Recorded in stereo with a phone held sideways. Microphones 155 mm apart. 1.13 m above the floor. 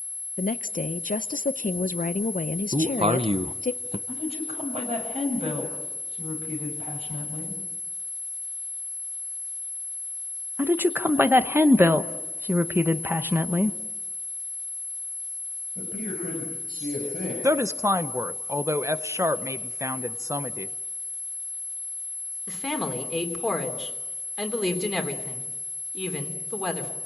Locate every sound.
0.4 s a woman speaking: 65° left (ahead or behind), 0.8 m
2.7 s a man speaking: 40° right (ahead or behind), 1.0 m
4.1 s a woman speaking: 40° right (ahead or behind), 6.5 m
10.6 s a woman speaking: 15° right (ahead or behind), 1.1 m
15.8 s a man speaking: 75° right (ahead or behind), 5.5 m
17.4 s a woman speaking: 20° right (ahead or behind), 0.9 m
22.5 s a man speaking: centre (ahead or behind), 3 m